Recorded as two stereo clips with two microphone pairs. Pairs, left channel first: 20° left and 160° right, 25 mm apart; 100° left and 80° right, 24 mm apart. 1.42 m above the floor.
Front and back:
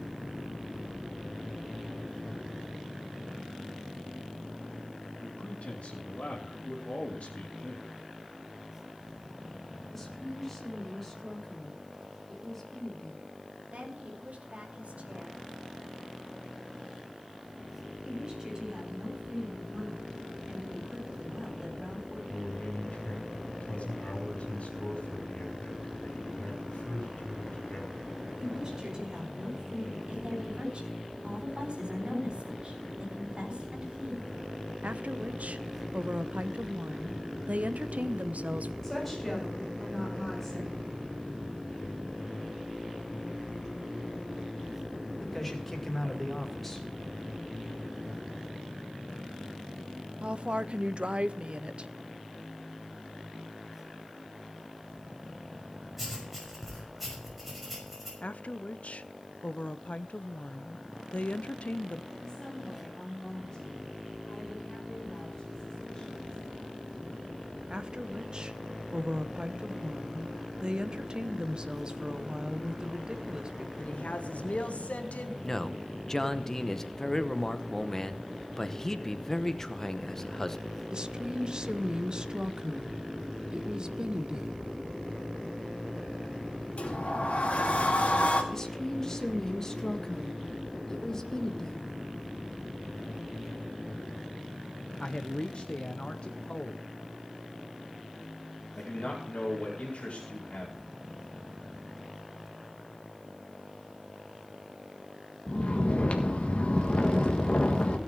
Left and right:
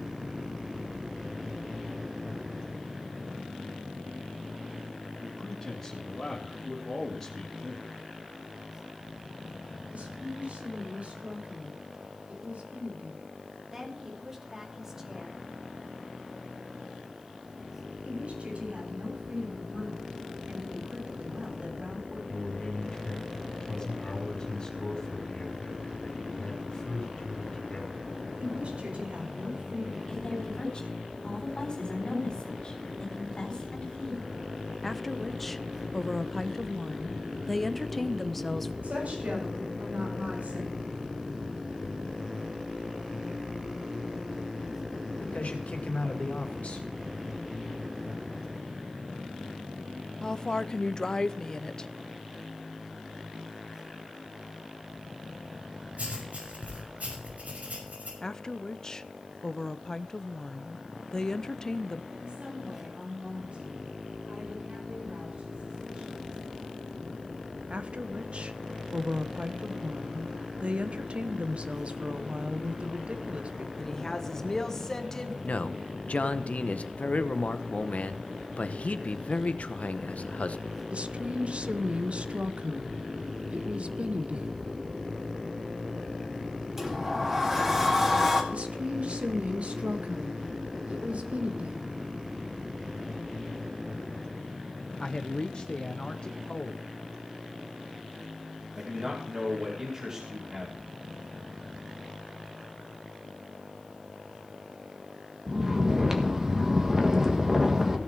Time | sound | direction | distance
5.2 | a man speaking | 30° left | 1.8 m
9.9 | a woman speaking | 65° right | 4 m
13.7 | a woman speaking | 145° right | 2.5 m
18.0 | a woman speaking | 100° right | 8 m
22.3 | a man speaking | 50° left | 4 m
28.4 | a woman speaking | 100° right | 4.5 m
30.1 | a woman speaking | 155° left | 4 m
34.8 | a woman speaking | 170° right | 0.7 m
38.8 | a woman speaking | 60° right | 7.5 m
45.2 | a man speaking | 100° left | 2.5 m
50.2 | a woman speaking | 160° left | 0.5 m
56.0 | writing | 75° right | 5.5 m
58.2 | a woman speaking | 40° left | 0.7 m
62.1 | a woman speaking | 55° right | 4.5 m
67.7 | a woman speaking | 105° right | 1.0 m
73.8 | a woman speaking | 35° left | 1.5 m
75.4 | a man speaking | 90° left | 0.9 m
80.9 | a woman speaking | 105° right | 0.8 m
86.8 | a sliding door | straight ahead | 2.5 m
88.5 | a woman speaking | 45° right | 1.6 m
95.0 | a man speaking | 55° left | 0.7 m
98.8 | a man speaking | 15° right | 2.5 m
105.5 | snoring | 5° right | 1.6 m